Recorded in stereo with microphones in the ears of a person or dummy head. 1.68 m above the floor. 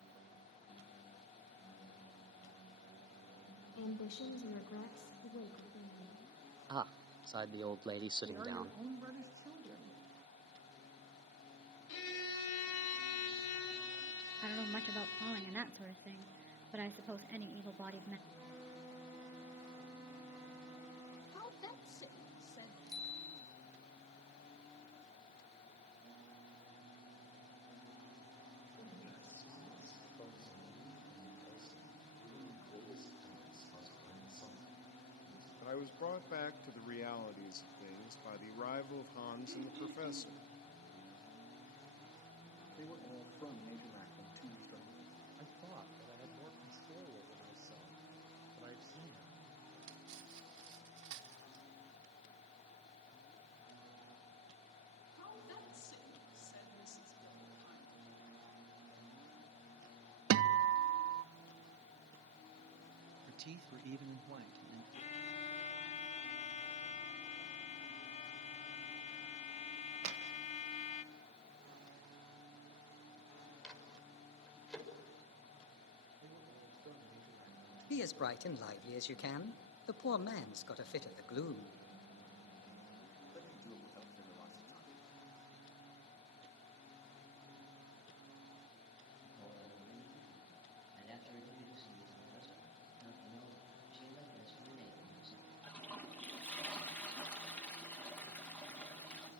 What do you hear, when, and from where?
3.8 s a woman speaking: 70° left (ahead or behind), 1.1 m; by 6.2 s 40° left (ahead or behind), 3 m
6.7 s a man speaking: 25° right (ahead or behind), 0.5 m
8.2 s a woman speaking: 25° right (ahead or behind), 2 m
11.9 s a violin: 75° left (ahead or behind), 5 m
14.4 s a woman speaking: 10° right (ahead or behind), 0.9 m
18.3 s a flute: 10° right (ahead or behind), 4.5 m
21.3 s a woman speaking: 25° left (ahead or behind), 1.7 m
22.9 s a bicycle bell: 25° right (ahead or behind), 2.5 m
28.8 s a man speaking: 25° left (ahead or behind), 6.5 m
30.2 s a man speaking: 20° left (ahead or behind), 5.5 m
35.6 s a man speaking: 45° left (ahead or behind), 0.8 m
39.5 s throat clearing: 65° right (ahead or behind), 4 m
42.8 s a man speaking: 20° left (ahead or behind), 3 m
45.4 s a man speaking: 15° right (ahead or behind), 1.0 m
49.8 s cutlery clinking: 65° right (ahead or behind), 3 m
55.1 s a woman speaking: 75° left (ahead or behind), 4.5 m
60.3 s a guitar: 75° right (ahead or behind), 0.6 m
63.3 s a man speaking: 55° right (ahead or behind), 0.9 m
64.9 s a violin: 35° left (ahead or behind), 1.4 m
70.0 s a crack: 35° right (ahead or behind), 1.2 m
73.6 s a microwave: 5° left (ahead or behind), 6 m
76.2 s a man speaking: 60° right (ahead or behind), 4.5 m
77.9 s a man speaking: 60° left (ahead or behind), 0.8 m
83.3 s a man speaking: 15° left (ahead or behind), 3 m
89.2 s a man speaking: 15° left (ahead or behind), 8.5 m
95.6 s a toilet flushing: 5° left (ahead or behind), 2.5 m